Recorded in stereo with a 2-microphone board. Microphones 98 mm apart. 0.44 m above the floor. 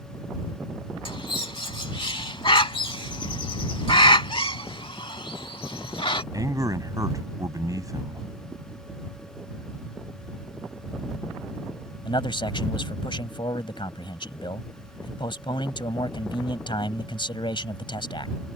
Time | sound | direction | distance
1.1 | a bird | 60° left (ahead or behind) | ?
6.3 | a man speaking | 40° right (ahead or behind) | ?
12.1 | a man speaking | 55° left (ahead or behind) | ?